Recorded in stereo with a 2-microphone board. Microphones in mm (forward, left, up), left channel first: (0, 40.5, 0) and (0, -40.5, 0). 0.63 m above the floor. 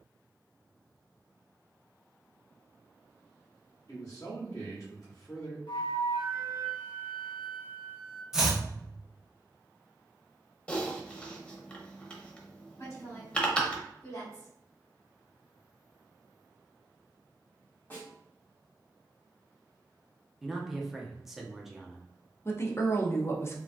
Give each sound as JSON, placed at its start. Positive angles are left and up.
{"t": 3.9, "sound": "a man speaking", "side_deg": 40, "distance_m": 1.0}
{"t": 5.7, "sound": "a flute", "side_deg": 80, "distance_m": 0.8}
{"t": 8.3, "sound": "chopping", "side_deg": -5, "distance_m": 0.6}
{"t": 10.7, "sound": "typing on a keyboard", "side_deg": 15, "distance_m": 0.7}
{"t": 12.8, "sound": "a woman speaking", "side_deg": 45, "distance_m": 1.5}
{"t": 17.9, "sound": "a snare drum", "side_deg": 25, "distance_m": 1.9}
{"t": 20.4, "sound": "a man speaking", "side_deg": -5, "distance_m": 0.6}
{"t": 22.4, "sound": "a woman speaking", "side_deg": 35, "distance_m": 0.6}